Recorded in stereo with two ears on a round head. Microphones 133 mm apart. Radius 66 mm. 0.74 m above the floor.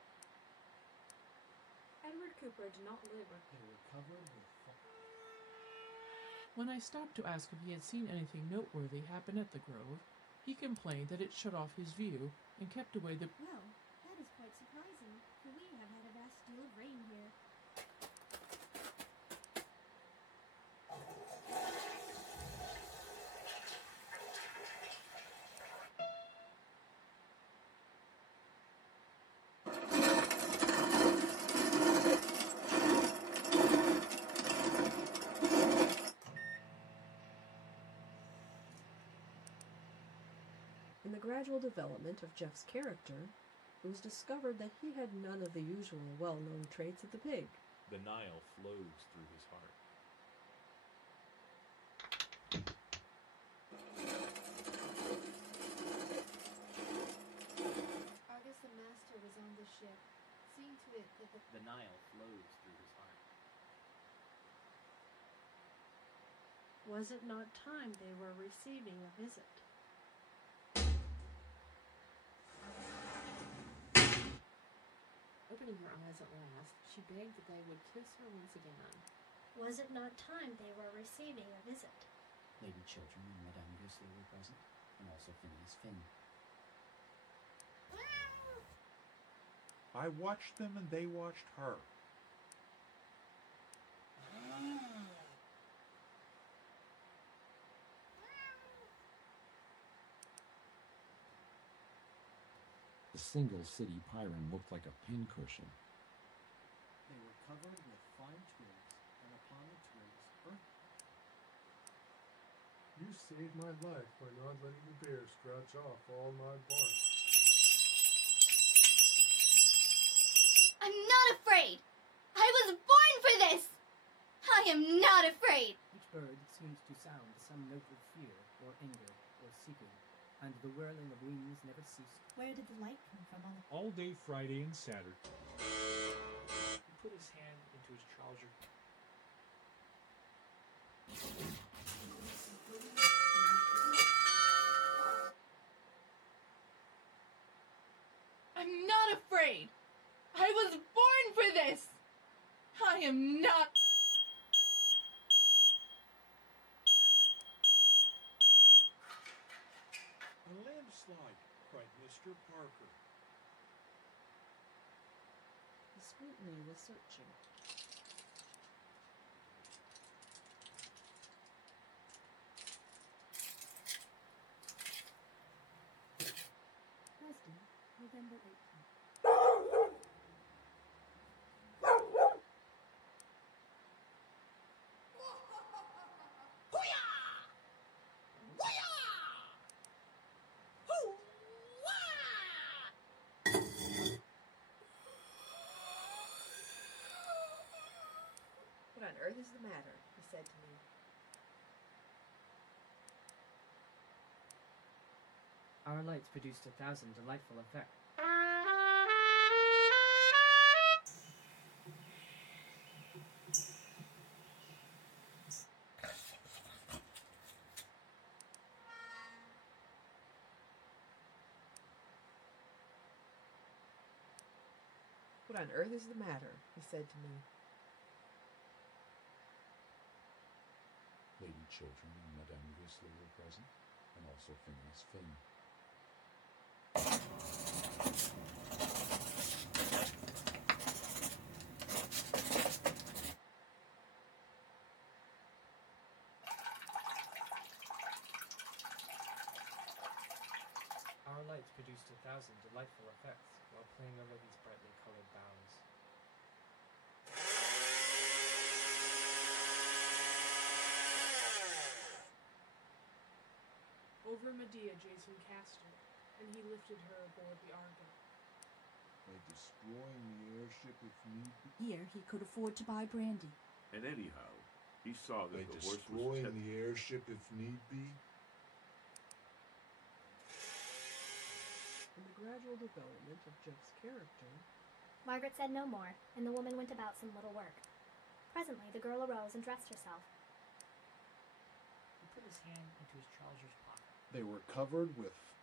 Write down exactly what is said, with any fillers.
Edward Cooper did not live with They were covered with When I stopped to ask if he had seen anything noteworthy happen at the Grove, he complained that it shut off his view and kept away the... Well, that is quite surprising, for we have had a vast deal of rain here. In the gradual development of Jeff's character, it was discovered that he had none of the usual well-known traits of the pig. The Nile flows through his heart. Argus the Master was on the ship, seeing to it that the, the Nile flows through his heart. Was it not time they were receiving a visit? Opening her eyes at last, she begged that they would kiss her once again. Was it not time they were receiving a visit? Lady Chiltern and Madame Goosely were present, and also Phineas Finn. I watched them and they watched her. The single-city Pyron looked like a pincushion. They were covered with fine twigs, and upon the twigs earth. You saved my life by not letting the bear scratch off all my bark. I'm not afraid! I was born for this! I am not afraid! Each bird seems to sound some note of fear, or anger, or seeking, and the whirling of wings never ceased. Where did the light come from? All, all day Friday and Saturday. He put his hand into his trouser. I'm not afraid! I was born for this! I am not... A landslide, cried Mister Parker. The scrutiny was searching. Dresden, November eighteenth. What on earth is the matter? He said to me. Our lights produced a thousand delightful effects. What on earth is the matter? He said to me. Lady Chiltern and Madame Goosely were present, and also Phineas Finn. Our lights produced a thousand delightful effects while playing over these brightly colored boughs. Over Medea Jason cast her, and he lifted her aboard the Argo. By destroying the airship if need be. Here he could afford to buy brandy. And anyhow, he saw that By the horse was... By destroying the airship if need be. In the gradual development of Jeff's character... Margaret said no more, and the woman went about some little work. Presently the girl arose and dressed herself. He put his hand into his trousers pocket. They were covered with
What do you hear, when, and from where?
2.0 s a woman speaking: 15° left (ahead or behind), 1.0 m
3.5 s a man speaking: 55° right (ahead or behind), 1.6 m
4.8 s a squeak: 55° right (ahead or behind), 1.7 m
6.6 s a woman speaking: 30° right (ahead or behind), 0.5 m
13.4 s a woman speaking: 40° left (ahead or behind), 1.0 m
17.8 s footsteps: 60° right (ahead or behind), 1.5 m; by 19.7 s 30° right (ahead or behind), 1.0 m
20.9 s a toilet flushing: 20° left (ahead or behind), 1.4 m
26.0 s a piano: 60° left (ahead or behind), 0.6 m
29.7 s crushing: 25° right (ahead or behind), 0.7 m
36.2 s a microwave: 55° right (ahead or behind), 0.7 m
41.0 s a woman speaking: 20° right (ahead or behind), 0.8 m
47.9 s a man speaking: 45° left (ahead or behind), 0.6 m
52.0 s a crack: 40° right (ahead or behind), 1.5 m
53.7 s crushing: 45° right (ahead or behind), 0.9 m
58.3 s a woman speaking: 45° right (ahead or behind), 1.5 m
61.5 s a man speaking: 10° left (ahead or behind), 0.7 m
66.8 s a woman speaking: 10° left (ahead or behind), 1.0 m
70.8 s a rattle: 15° left (ahead or behind), 0.5 m
75.5 s a woman speaking: 65° right (ahead or behind), 1.3 m
79.5 s a woman speaking: 50° right (ahead or behind), 1.5 m
82.6 s a man speaking: 50° right (ahead or behind), 1.7 m
87.9 s a cat meowing: 55° right (ahead or behind), 1.6 m
89.9 s a man speaking: 10° right (ahead or behind), 0.7 m
94.2 s a blender: 50° right (ahead or behind), 1.6 m
98.1 s a cat meowing: 65° right (ahead or behind), 1.3 m
103.1 s a man speaking: 40° right (ahead or behind), 0.7 m
107.1 s a man speaking: 15° right (ahead or behind), 1.2 m
113.0 s a man speaking: 25° left (ahead or behind), 1.2 m
116.7 s a bell: 65° right (ahead or behind), 0.7 m
120.8 s a shout: 30° right (ahead or behind), 0.9 m
125.9 s a man speaking: 25° right (ahead or behind), 0.8 m
132.4 s a woman speaking: 45° right (ahead or behind), 1.6 m
133.7 s a man speaking: 25° right (ahead or behind), 0.5 m
135.2 s an alarm: 40° right (ahead or behind), 1.8 m
136.9 s a man speaking: 45° right (ahead or behind), 1.4 m
138.6 s tearing paper: 45° right (ahead or behind), 1.3 m
141.9 s a chime: 50° right (ahead or behind), 1.6 m
148.6 s a shout: 40° right (ahead or behind), 0.6 m
153.8 s an alarm: 5° left (ahead or behind), 0.6 m
159.0 s scissors: 5° left (ahead or behind), 0.7 m
160.4 s a man speaking: 55° right (ahead or behind), 1.1 m
165.9 s a woman speaking: 25° right (ahead or behind), 0.9 m
167.4 s a pop: 60° right (ahead or behind), 0.9 m
173.3 s keys jangling: 55° right (ahead or behind), 1.5 m
177.2 s a woman speaking: 30° right (ahead or behind), 1.0 m
179.2 s a dog barking: 35° left (ahead or behind), 0.5 m
185.1 s laughter: 20° right (ahead or behind), 1.0 m
186.7 s a shout: 30° left (ahead or behind), 1.0 m
193.4 s dishes clattering: 75° right (ahead or behind), 1.2 m
194.8 s breathing: 40° right (ahead or behind), 1.3 m
199.0 s a woman speaking: 35° right (ahead or behind), 1.3 m
205.8 s a man speaking: 20° right (ahead or behind), 1.1 m
208.2 s a trumpet: 35° right (ahead or behind), 0.6 m
211.1 s a bird: 55° right (ahead or behind), 1.5 m
216.0 s chewing: 20° left (ahead or behind), 1.0 m
218.7 s a squeak: centre (ahead or behind), 0.5 m
225.5 s a woman speaking: 35° right (ahead or behind), 0.6 m
231.4 s a man speaking: 30° left (ahead or behind), 0.9 m
236.9 s writing: 45° right (ahead or behind), 0.9 m
242.3 s knocking: 55° right (ahead or behind), 1.4 m
246.4 s dripping: 20° left (ahead or behind), 1.2 m
251.2 s a man speaking: 45° right (ahead or behind), 1.7 m
257.3 s a blender: 15° right (ahead or behind), 1.1 m
264.2 s a woman speaking: 55° right (ahead or behind), 1.4 m
269.3 s a man speaking: 20° right (ahead or behind), 0.7 m
271.8 s a woman speaking: 20° left (ahead or behind), 0.7 m
273.9 s a man speaking: 15° left (ahead or behind), 0.8 m
275.5 s a man speaking: 60° right (ahead or behind), 1.2 m
280.4 s a blender: 50° right (ahead or behind), 1.1 m
282.2 s a woman speaking: 20° right (ahead or behind), 0.7 m
285.2 s a woman speaking: 15° right (ahead or behind), 0.9 m
292.2 s a man speaking: 55° right (ahead or behind), 1.4 m
294.3 s a man speaking: 10° right (ahead or behind), 0.6 m